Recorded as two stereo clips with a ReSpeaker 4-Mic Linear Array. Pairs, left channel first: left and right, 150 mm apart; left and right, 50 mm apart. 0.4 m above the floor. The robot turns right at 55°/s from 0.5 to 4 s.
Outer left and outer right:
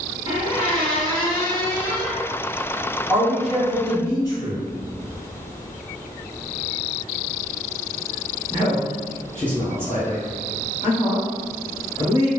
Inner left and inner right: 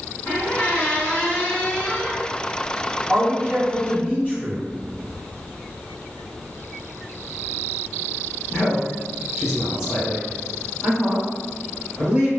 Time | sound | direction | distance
0.2 | a squeak | 90° left | 1.0 m
3.1 | a man speaking | 100° right | 1.9 m
8.5 | a man speaking | 15° right (ahead or behind) | 1.5 m